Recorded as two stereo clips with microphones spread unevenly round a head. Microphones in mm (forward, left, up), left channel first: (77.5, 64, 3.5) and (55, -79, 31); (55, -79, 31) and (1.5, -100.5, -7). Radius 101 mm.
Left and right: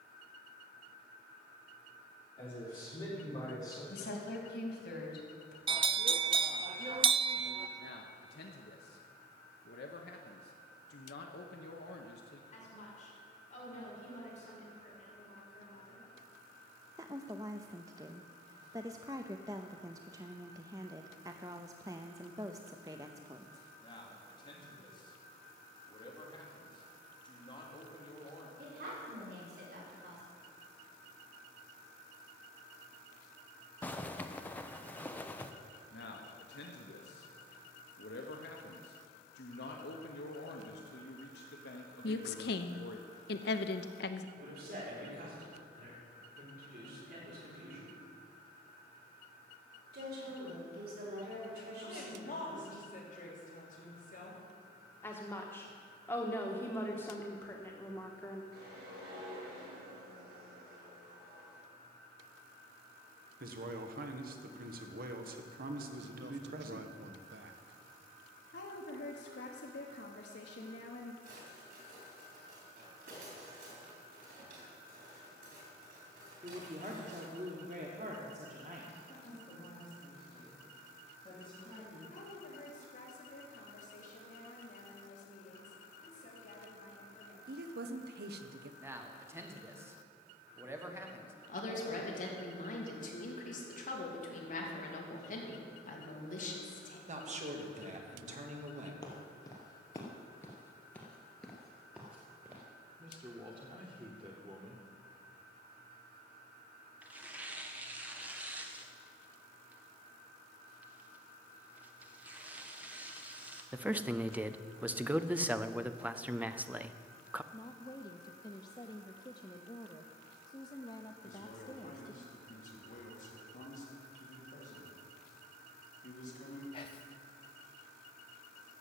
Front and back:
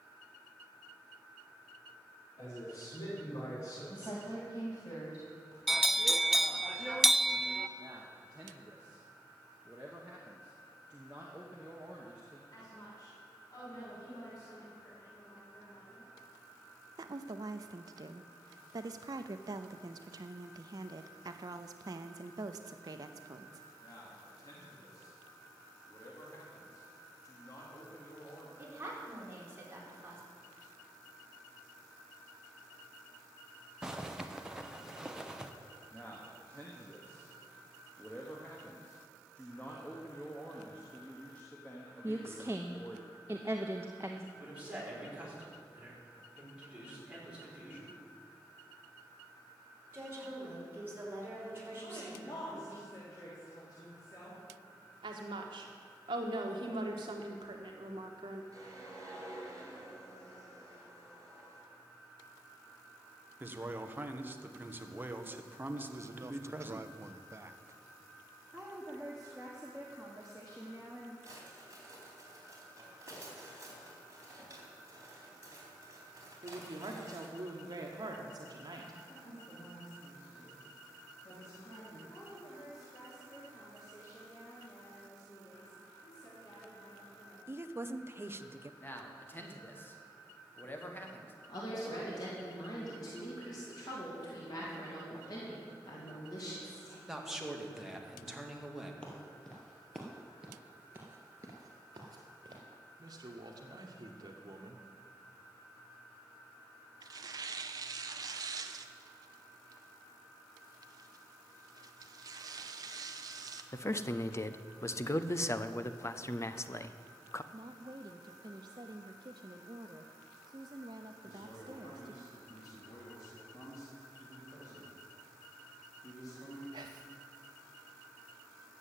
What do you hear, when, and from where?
2.4 s a man speaking: 25° left, 6 m; by 3.8 s 20° left, 7.5 m
3.9 s a woman speaking: 85° left, 3 m
5.7 s a bell: 55° right, 0.6 m
7.8 s a man speaking: 100° left, 0.8 m
12.5 s a woman speaking: 40° left, 5.5 m
17.0 s a woman speaking: 175° right, 0.6 m
23.8 s a man speaking: 20° left, 3 m
28.6 s a woman speaking: 100° right, 4.5 m
33.8 s a zipper: 5° right, 0.7 m
35.9 s a man speaking: 100° left, 1.0 m
42.0 s a woman speaking: 110° left, 0.6 m
44.4 s a man speaking: 85° right, 5.5 m
49.9 s a woman speaking: 105° right, 5.5 m
51.8 s a woman speaking: 50° left, 3.5 m
55.0 s a woman speaking: 165° left, 1.1 m
58.5 s a whoosh: 125° right, 5 m
63.4 s a man speaking: 90° right, 1.3 m
65.8 s a man speaking: 120° right, 0.8 m
68.5 s a woman speaking: 105° left, 1.1 m
71.2 s a drawer: 110° right, 4 m
76.4 s a woman speaking: 155° right, 1.2 m
79.1 s a woman speaking: 20° left, 4 m
82.1 s a woman speaking: 50° left, 3.5 m
87.5 s a woman speaking: 100° right, 0.9 m
88.8 s a man speaking: 25° right, 1.5 m
91.5 s a woman speaking: 50° left, 3 m
97.1 s a man speaking: 65° right, 2 m
99.0 s footsteps: 15° left, 2.5 m; by 102.6 s 155° right, 2 m
103.0 s a man speaking: 165° right, 1.1 m
107.0 s tearing paper: 140° right, 0.7 m
113.7 s a man speaking: 20° right, 0.7 m
117.5 s a woman speaking: 155° left, 0.6 m
121.2 s a man speaking: 50° left, 3 m
126.7 s whispering: 150° left, 0.5 m